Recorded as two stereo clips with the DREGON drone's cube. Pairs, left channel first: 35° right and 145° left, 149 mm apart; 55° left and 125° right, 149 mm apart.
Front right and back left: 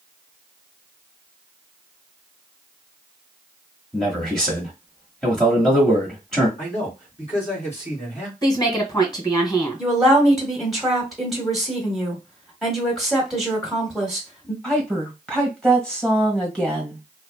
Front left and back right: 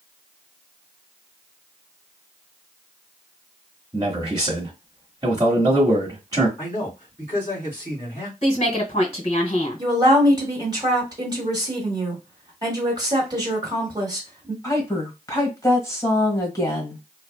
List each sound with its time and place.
3.9 s a man speaking: 115° right, 1.0 m
6.6 s a man speaking: 15° right, 1.8 m
8.4 s a woman speaking: 25° left, 1.8 m
9.8 s a woman speaking: 125° right, 1.4 m
14.6 s a woman speaking: 35° left, 1.3 m